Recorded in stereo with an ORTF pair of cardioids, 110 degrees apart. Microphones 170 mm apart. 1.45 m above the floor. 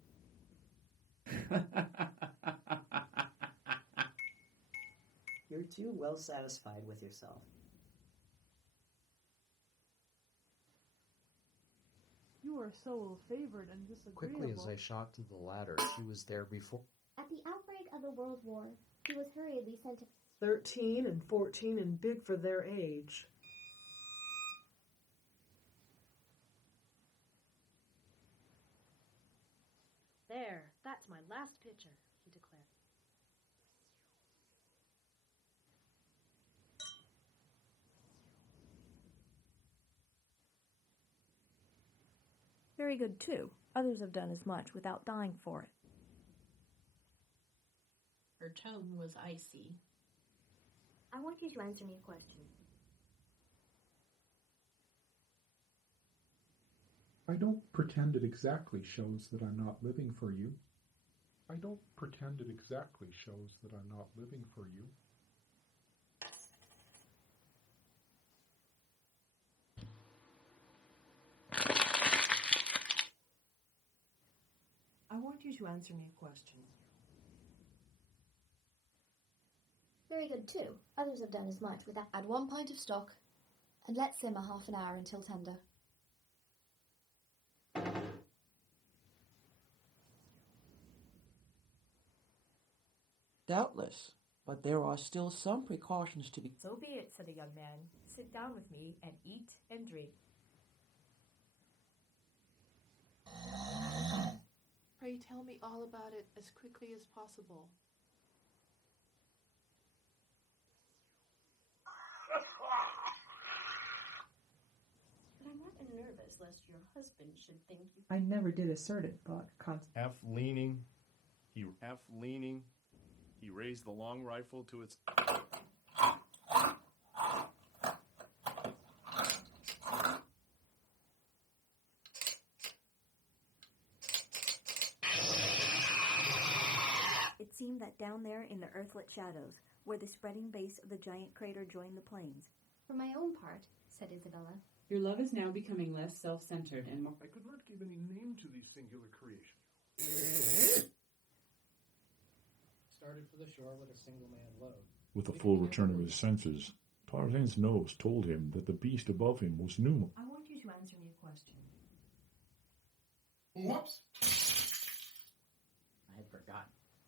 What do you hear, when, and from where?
1.3 s laughter: 60° right, 1.3 m
4.2 s a microwave: 45° left, 0.5 m
5.5 s a man speaking: 20° right, 1.7 m
12.4 s a woman speaking: 20° right, 0.6 m
14.2 s a man speaking: 25° left, 0.8 m
15.8 s a snare drum: 25° right, 3 m
17.2 s a woman speaking: 25° right, 1.0 m
19.1 s a finger snap: 10° left, 0.8 m
20.4 s a woman speaking: 20° left, 0.9 m
23.4 s a violin: 45° right, 3 m
30.3 s a woman speaking: 5° right, 1.2 m
36.8 s a clink: 25° left, 1.1 m
42.8 s a woman speaking: 15° left, 0.5 m
48.4 s a woman speaking: 50° right, 2.5 m
51.1 s a woman speaking: 10° right, 1.6 m
57.3 s a man speaking: 60° right, 1.0 m
61.5 s a man speaking: 10° left, 1.2 m
66.2 s a dropped coin: 15° right, 2 m
69.8 s crumpling: 5° left, 0.6 m
75.1 s a woman speaking: 55° right, 1.2 m
80.1 s a woman speaking: 20° right, 2.0 m
82.1 s a woman speaking: 25° right, 1.0 m
87.8 s a gunshot: 5° right, 1.2 m
93.5 s a woman speaking: 30° right, 0.8 m
96.6 s a woman speaking: 15° left, 1.2 m
103.3 s snoring: 25° right, 0.9 m
105.0 s a woman speaking: 5° right, 1.2 m
111.9 s a cough: 15° right, 2.5 m
115.4 s a woman speaking: 40° right, 3 m
118.1 s a woman speaking: 15° right, 1.0 m
120.0 s a man speaking: 50° left, 0.8 m
121.8 s a man speaking: straight ahead, 0.8 m
125.1 s chewing: 40° right, 3 m
129.2 s a camera shutter: 50° right, 1.4 m
135.0 s a scream: 5° right, 1.6 m
137.4 s a woman speaking: 15° left, 0.8 m
142.9 s a woman speaking: 60° right, 1.3 m
144.9 s a woman speaking: 55° right, 2 m
147.2 s a man speaking: 10° right, 1.5 m
150.0 s a zipper: 55° right, 0.8 m
152.9 s a man speaking: 30° right, 3 m
155.2 s a man speaking: 45° right, 0.6 m
160.2 s a woman speaking: 45° right, 3 m
163.6 s breaking glass: 35° right, 3 m
166.1 s a man speaking: 35° right, 1.1 m